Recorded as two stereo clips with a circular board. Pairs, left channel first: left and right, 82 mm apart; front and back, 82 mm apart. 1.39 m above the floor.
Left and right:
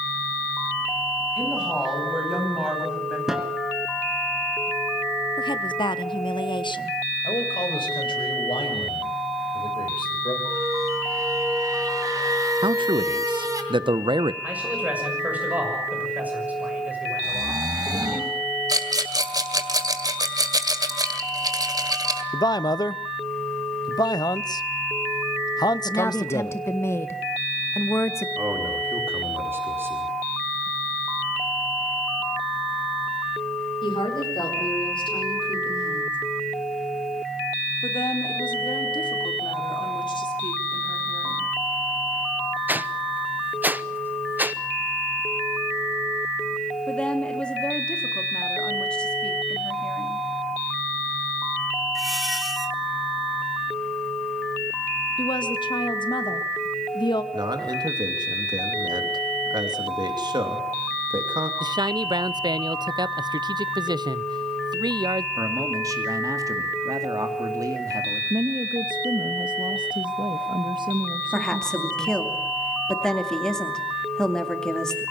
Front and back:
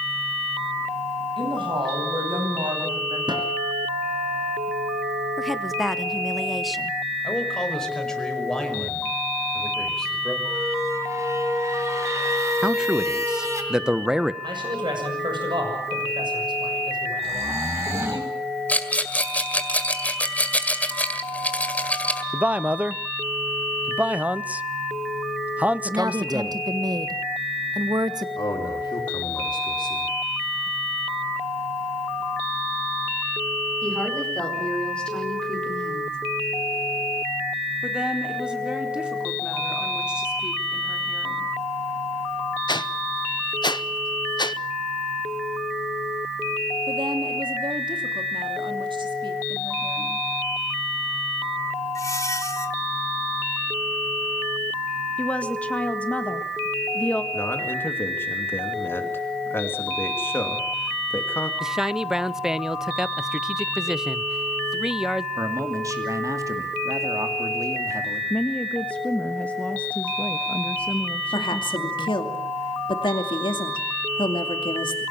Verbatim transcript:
In the hall where young Marvel had been held. Her head was bowed in humiliation. I will call this country Wineland for the grapes that grow. How true it is that the rarity... I shall address him first of all, the professor explained as we went along. Goodbye, Mother. Goodbye, Hans. Hans but comes now the together. Attempt had been made, and words had... Oh no, he'll come and let us go, Susan. He hardly felt Muriel's tiny creeping hands. For them, it was a very difficult matter on which to speak in her hearing. For them, it was a very difficult matter on which to speak in her hearing. She was the child's mother. The old non-intervention then meant, as the debates show, that Con- the shiny brown spaniel took up a strategic position, three yards. For a moment, she ran after me, rather awkwardly and heavily. Many a good swimmer has lost his life under similar circumstances. Perhaps he'll be killed, but then if he isn't, he'll never give us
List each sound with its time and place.
1.4 s a woman speaking: 170° right, 8 m
3.3 s a guitar: 175° right, 2.5 m
5.4 s a woman speaking: 90° left, 1.1 m
7.2 s a man speaking: 85° left, 5 m
10.4 s a squeak: 130° right, 3 m
12.6 s a man speaking: 100° right, 0.9 m
14.4 s a man speaking: 160° right, 6.5 m
17.2 s snoring: 125° right, 4.5 m
18.7 s a rattle: 70° right, 1.8 m
22.3 s a man speaking: 110° left, 0.7 m
25.9 s a woman speaking: 145° left, 1.2 m
28.4 s a man speaking: 30° right, 5 m
33.8 s a woman speaking: 80° left, 5 m
37.8 s a woman speaking: 100° left, 4 m
42.7 s a whoosh: 25° right, 0.7 m
46.9 s a woman speaking: 170° left, 3 m
52.0 s a squeak: straight ahead, 1.2 m
55.2 s a woman speaking: 75° left, 1.8 m
57.3 s a man speaking: 60° right, 2.5 m
61.6 s a man speaking: 100° right, 0.6 m
65.4 s a man speaking: 130° right, 2.5 m
68.3 s a woman speaking: 75° right, 1.4 m
71.3 s a woman speaking: 10° left, 2.5 m